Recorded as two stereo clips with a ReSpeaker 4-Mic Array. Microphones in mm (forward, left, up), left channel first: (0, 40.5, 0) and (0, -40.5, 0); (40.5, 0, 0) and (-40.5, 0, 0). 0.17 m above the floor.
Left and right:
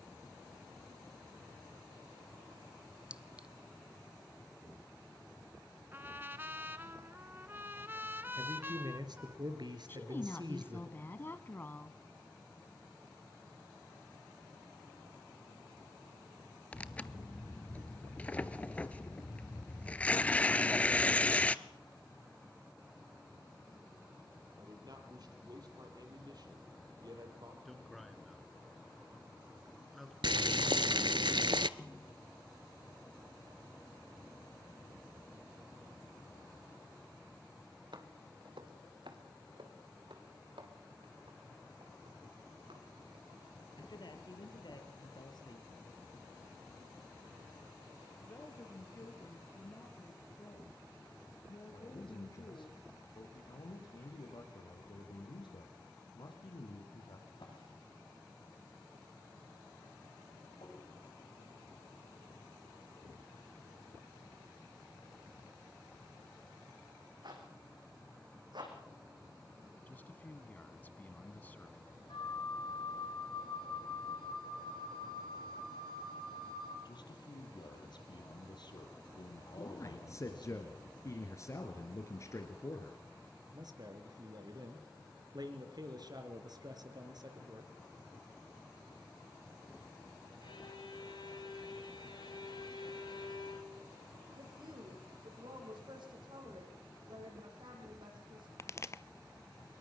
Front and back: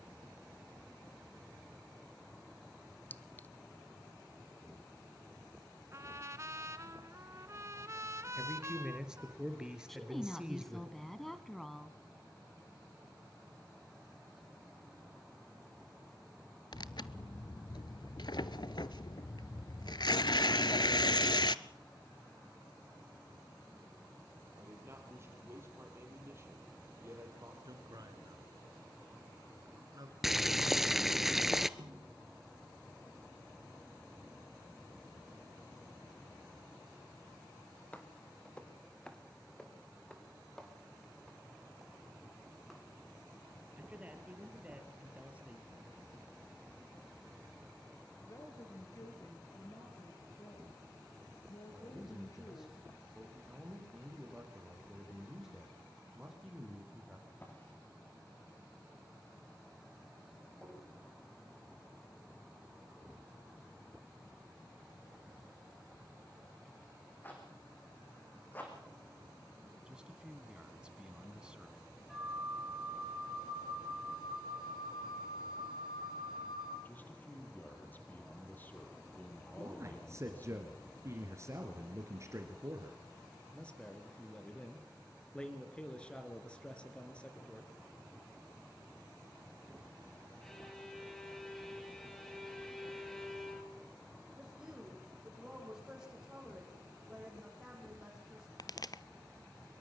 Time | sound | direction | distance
3.1 | a clink | 35° right | 0.7 m
5.9 | a trumpet | 145° right | 1.0 m
8.4 | a man speaking | 100° right | 3 m
9.9 | a woman speaking | 85° left | 1.3 m
16.7 | tearing paper | 15° left | 0.7 m
24.6 | a man speaking | 120° right | 5 m
27.6 | a man speaking | straight behind | 2.5 m
30.2 | boiling | 95° right | 0.7 m
31.8 | a snare drum | 170° left | 1.2 m
37.9 | footsteps | 70° right | 3 m
43.8 | a man speaking | 110° left | 3.5 m
48.2 | a woman speaking | 40° left | 3 m
51.7 | a man speaking | 95° left | 5.5 m
57.3 | a drawer | 65° left | 9 m
60.6 | tapping | 85° left | 9.5 m
67.2 | a zipper | 65° right | 5 m
69.9 | a man speaking | 120° left | 1.1 m
72.1 | a flute | 95° left | 6 m
76.8 | a man speaking | 70° left | 4.5 m
79.6 | a man speaking | 135° left | 2.5 m
83.5 | a man speaking | 75° right | 3 m
90.4 | a violin | 85° left | 4 m
94.3 | a woman speaking | 95° right | 8.5 m
98.6 | a pop | 35° left | 0.6 m